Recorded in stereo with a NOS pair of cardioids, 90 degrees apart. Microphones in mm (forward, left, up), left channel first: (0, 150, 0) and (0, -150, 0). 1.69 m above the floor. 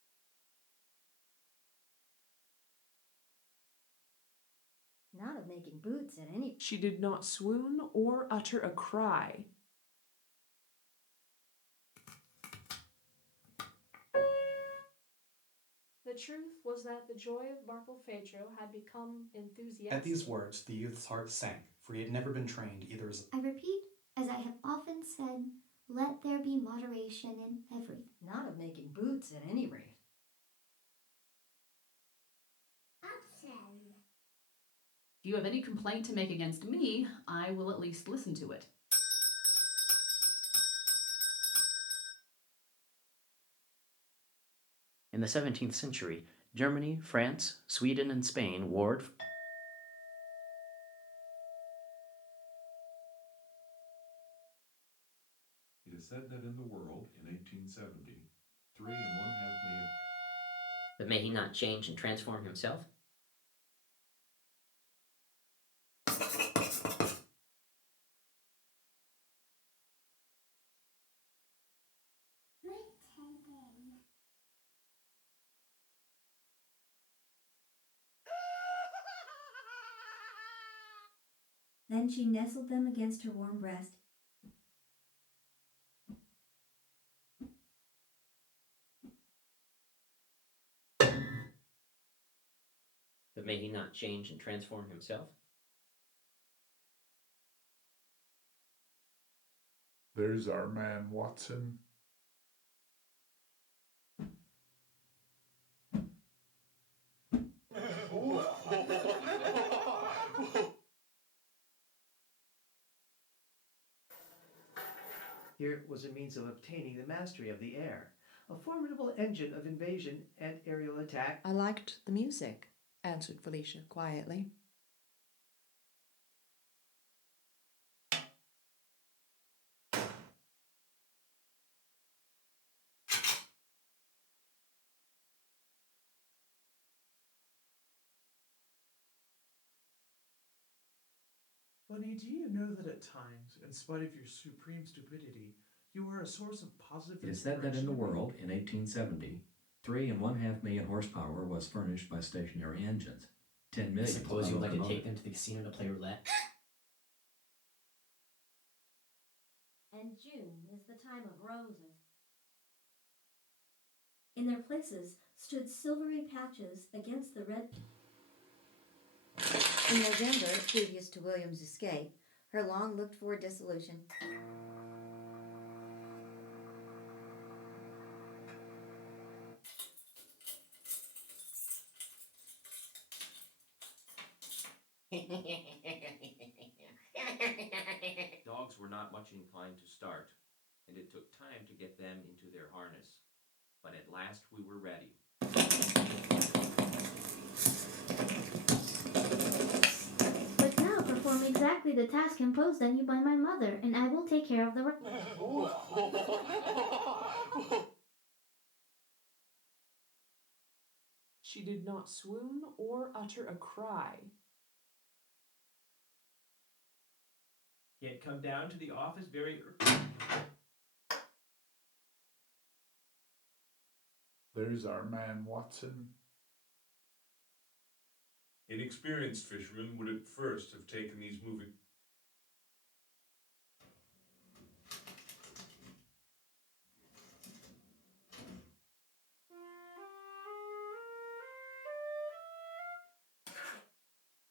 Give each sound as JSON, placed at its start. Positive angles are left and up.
{"t": 5.1, "sound": "a woman speaking", "azimuth_deg": 5, "distance_m": 0.6}
{"t": 6.6, "sound": "a woman speaking", "azimuth_deg": 50, "distance_m": 0.6}
{"t": 12.0, "sound": "chopping", "azimuth_deg": 70, "distance_m": 0.7}
{"t": 14.1, "sound": "a piano", "azimuth_deg": 45, "distance_m": 2.5}
{"t": 16.1, "sound": "a woman speaking", "azimuth_deg": 30, "distance_m": 1.1}
{"t": 19.9, "sound": "a man speaking", "azimuth_deg": -20, "distance_m": 1.6}
{"t": 23.3, "sound": "a woman speaking", "azimuth_deg": -45, "distance_m": 1.0}
{"t": 28.2, "sound": "a woman speaking", "azimuth_deg": 70, "distance_m": 1.0}
{"t": 33.0, "sound": "a child speaking", "azimuth_deg": 40, "distance_m": 1.5}
{"t": 35.2, "sound": "a woman speaking", "azimuth_deg": 50, "distance_m": 1.2}
{"t": 38.9, "sound": "a bell", "azimuth_deg": 35, "distance_m": 2.0}
{"t": 45.1, "sound": "a man speaking", "azimuth_deg": -5, "distance_m": 0.6}
{"t": 49.2, "sound": "a clink", "azimuth_deg": 40, "distance_m": 2.5}
{"t": 55.9, "sound": "a man speaking", "azimuth_deg": 65, "distance_m": 2.0}
{"t": 58.9, "sound": "a trumpet", "azimuth_deg": -20, "distance_m": 0.8}
{"t": 61.0, "sound": "a man speaking", "azimuth_deg": 45, "distance_m": 1.0}
{"t": 66.1, "sound": "writing", "azimuth_deg": 35, "distance_m": 1.1}
{"t": 72.6, "sound": "a child speaking", "azimuth_deg": 45, "distance_m": 3.0}
{"t": 78.3, "sound": "laughter", "azimuth_deg": 5, "distance_m": 0.8}
{"t": 81.9, "sound": "a woman speaking", "azimuth_deg": 40, "distance_m": 2.5}
{"t": 84.4, "sound": "a whoosh", "azimuth_deg": 50, "distance_m": 1.8}
{"t": 91.0, "sound": "a piano", "azimuth_deg": -50, "distance_m": 0.8}
{"t": 93.4, "sound": "a man speaking", "azimuth_deg": 25, "distance_m": 0.9}
{"t": 100.2, "sound": "a man speaking", "azimuth_deg": -40, "distance_m": 1.1}
{"t": 104.2, "sound": "a whoosh", "azimuth_deg": 65, "distance_m": 0.8}
{"t": 107.7, "sound": "laughter", "azimuth_deg": -40, "distance_m": 0.9}
{"t": 114.1, "sound": "a rattle", "azimuth_deg": 40, "distance_m": 1.4}
{"t": 115.6, "sound": "a man speaking", "azimuth_deg": 65, "distance_m": 0.8}
{"t": 121.4, "sound": "a woman speaking", "azimuth_deg": 35, "distance_m": 0.5}
{"t": 128.1, "sound": "a snare drum", "azimuth_deg": -50, "distance_m": 0.8}
{"t": 129.9, "sound": "a gunshot", "azimuth_deg": -70, "distance_m": 0.6}
{"t": 133.1, "sound": "a camera shutter", "azimuth_deg": 65, "distance_m": 1.9}
{"t": 141.9, "sound": "a woman speaking", "azimuth_deg": 35, "distance_m": 1.3}
{"t": 147.2, "sound": "a man speaking", "azimuth_deg": 45, "distance_m": 3.0}
{"t": 154.0, "sound": "a man speaking", "azimuth_deg": 65, "distance_m": 1.6}
{"t": 156.2, "sound": "a gasp", "azimuth_deg": -35, "distance_m": 0.5}
{"t": 159.9, "sound": "a woman speaking", "azimuth_deg": 50, "distance_m": 1.6}
{"t": 164.4, "sound": "a woman speaking", "azimuth_deg": 40, "distance_m": 2.0}
{"t": 167.7, "sound": "crumpling", "azimuth_deg": -20, "distance_m": 1.0}
{"t": 169.9, "sound": "a woman speaking", "azimuth_deg": 35, "distance_m": 0.8}
{"t": 174.1, "sound": "a microwave", "azimuth_deg": 60, "distance_m": 1.6}
{"t": 179.6, "sound": "keys jangling", "azimuth_deg": 35, "distance_m": 2.0}
{"t": 185.1, "sound": "laughter", "azimuth_deg": 5, "distance_m": 1.8}
{"t": 188.4, "sound": "a man speaking", "azimuth_deg": 55, "distance_m": 1.1}
{"t": 195.4, "sound": "writing", "azimuth_deg": -45, "distance_m": 0.8}
{"t": 200.6, "sound": "a woman speaking", "azimuth_deg": 45, "distance_m": 0.7}
{"t": 205.0, "sound": "laughter", "azimuth_deg": -15, "distance_m": 0.8}
{"t": 211.4, "sound": "a woman speaking", "azimuth_deg": -15, "distance_m": 1.0}
{"t": 218.0, "sound": "a man speaking", "azimuth_deg": 55, "distance_m": 2.0}
{"t": 219.8, "sound": "a door slam", "azimuth_deg": 60, "distance_m": 1.9}
{"t": 221.1, "sound": "a clap", "azimuth_deg": 45, "distance_m": 3.0}
{"t": 224.5, "sound": "a man speaking", "azimuth_deg": -20, "distance_m": 1.2}
{"t": 228.7, "sound": "a man speaking", "azimuth_deg": 45, "distance_m": 2.5}
{"t": 233.8, "sound": "a cupboard door", "azimuth_deg": 55, "distance_m": 2.5}
{"t": 239.5, "sound": "a flute", "azimuth_deg": -15, "distance_m": 1.6}
{"t": 243.5, "sound": "a zipper", "azimuth_deg": 55, "distance_m": 1.8}